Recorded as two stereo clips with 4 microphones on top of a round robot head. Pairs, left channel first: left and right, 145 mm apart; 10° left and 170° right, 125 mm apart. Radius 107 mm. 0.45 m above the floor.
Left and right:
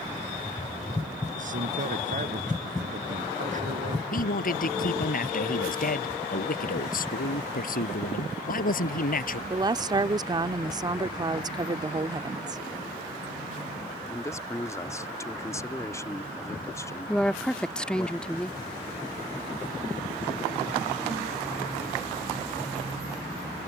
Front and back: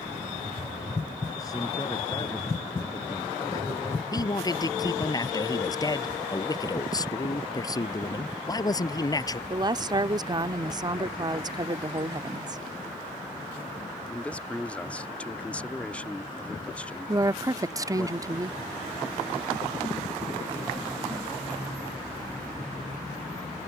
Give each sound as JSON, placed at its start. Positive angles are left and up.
{"t": 1.4, "sound": "a man speaking", "azimuth_deg": -60}
{"t": 4.1, "sound": "a man speaking", "azimuth_deg": 70}
{"t": 9.5, "sound": "a woman speaking", "azimuth_deg": -135}
{"t": 14.1, "sound": "a man speaking", "azimuth_deg": 70}
{"t": 17.1, "sound": "a woman speaking", "azimuth_deg": 170}